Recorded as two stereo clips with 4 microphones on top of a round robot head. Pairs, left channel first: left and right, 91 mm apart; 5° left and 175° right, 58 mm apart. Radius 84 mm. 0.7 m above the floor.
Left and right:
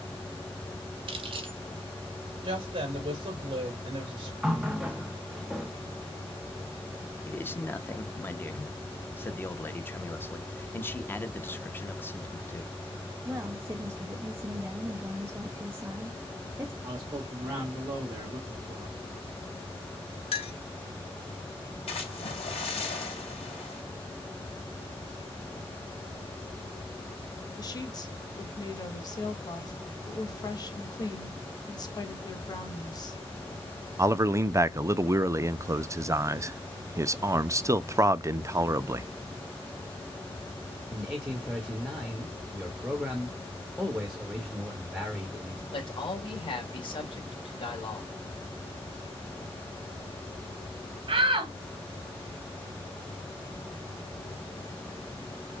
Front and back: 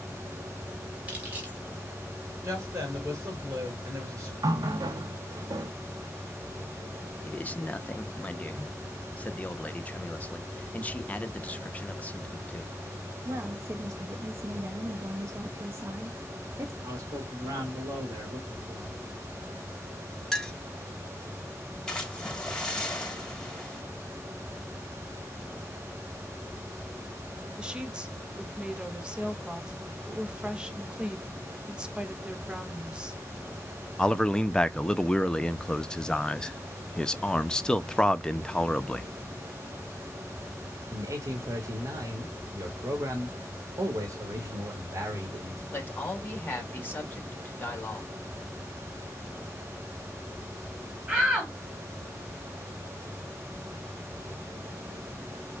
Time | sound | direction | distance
1.1 | keys jangling | 110° right | 1.3 m
2.4 | a woman speaking | 130° right | 3 m
4.4 | a running tap | 175° right | 0.8 m
7.2 | a man speaking | 45° left | 0.8 m
13.2 | a woman speaking | 150° right | 0.8 m
16.8 | a man speaking | 145° right | 1.6 m
20.3 | a clink | 85° left | 1.2 m
21.9 | a splash | 80° left | 2 m
27.6 | a woman speaking | 115° left | 1.2 m
34.0 | a man speaking | 65° right | 0.5 m
40.9 | a man speaking | 170° right | 1.2 m
45.7 | a man speaking | 60° left | 2 m
51.1 | a shout | 105° right | 1.9 m